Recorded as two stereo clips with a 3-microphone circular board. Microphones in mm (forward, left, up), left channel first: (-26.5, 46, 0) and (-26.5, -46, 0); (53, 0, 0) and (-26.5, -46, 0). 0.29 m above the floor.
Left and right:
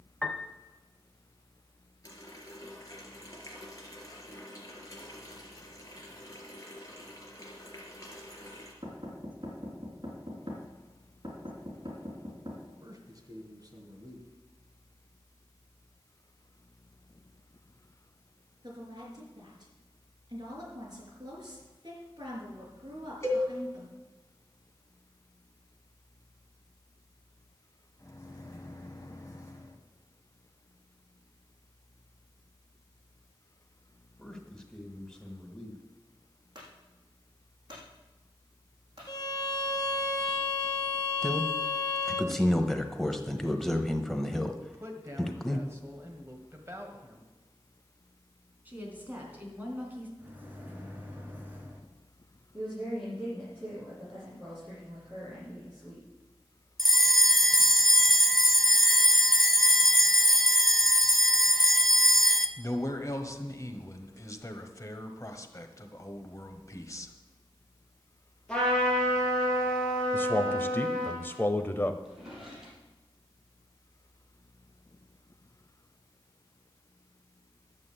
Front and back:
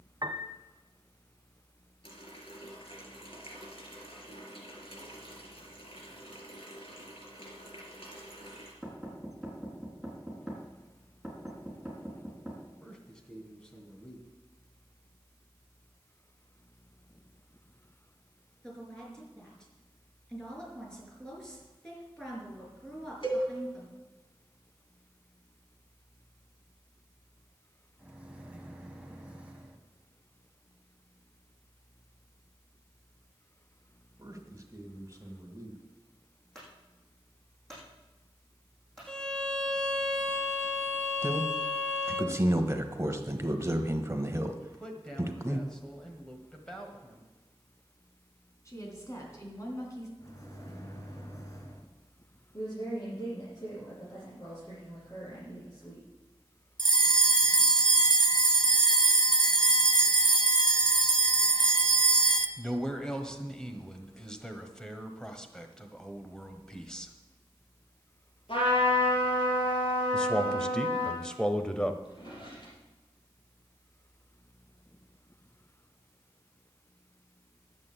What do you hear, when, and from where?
0.2 s a piano: 170° left, 0.8 m
2.0 s a running tap: 40° left, 3.5 m
8.8 s knocking: 60° right, 3.5 m
12.8 s a man speaking: 50° right, 2.5 m
18.6 s a woman speaking: 50° right, 5 m
23.2 s a cowbell: 35° left, 2.5 m
28.0 s a microwave: 135° left, 1.3 m
34.2 s a man speaking: 165° left, 2.5 m
36.5 s a clunk: 55° right, 5.5 m
39.1 s a violin: 110° left, 1.4 m
41.2 s a man speaking: 175° left, 1.2 m
44.6 s a woman speaking: 50° right, 1.7 m
48.6 s a woman speaking: 20° right, 3.5 m
50.2 s a microwave: 20° right, 2.5 m
52.5 s a woman speaking: 20° right, 6 m
56.8 s a bell: straight ahead, 1.1 m
62.6 s a man speaking: 110° left, 1.3 m
68.5 s a trumpet: 5° left, 5 m
70.1 s a man speaking: 100° left, 0.9 m
72.0 s a drawer: 5° right, 4.5 m